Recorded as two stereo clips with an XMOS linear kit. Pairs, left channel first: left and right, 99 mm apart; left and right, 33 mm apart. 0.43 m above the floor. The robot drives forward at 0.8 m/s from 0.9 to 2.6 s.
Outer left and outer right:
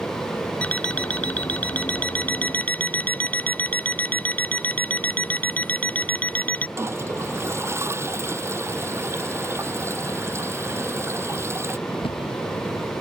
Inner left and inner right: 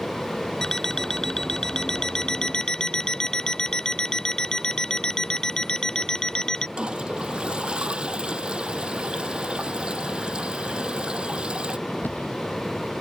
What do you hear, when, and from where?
0.6 s an alarm clock: 15° left (ahead or behind)
6.8 s a toilet flushing: 30° right (ahead or behind)
11.9 s a bird: 70° left (ahead or behind)